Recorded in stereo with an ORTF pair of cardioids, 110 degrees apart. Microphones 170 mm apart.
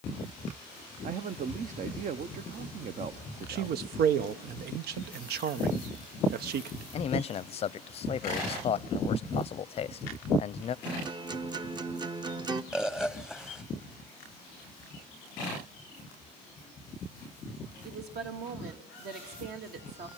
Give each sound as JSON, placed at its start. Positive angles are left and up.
{"t": 1.0, "sound": "a man speaking", "azimuth_deg": -50, "distance_m": 0.8}
{"t": 3.5, "sound": "a man speaking", "azimuth_deg": -70, "distance_m": 0.9}
{"t": 6.9, "sound": "a man speaking", "azimuth_deg": 40, "distance_m": 0.7}
{"t": 10.8, "sound": "a guitar", "azimuth_deg": -25, "distance_m": 0.8}
{"t": 12.7, "sound": "a bird", "azimuth_deg": -5, "distance_m": 0.9}
{"t": 17.8, "sound": "a woman speaking", "azimuth_deg": -65, "distance_m": 2.5}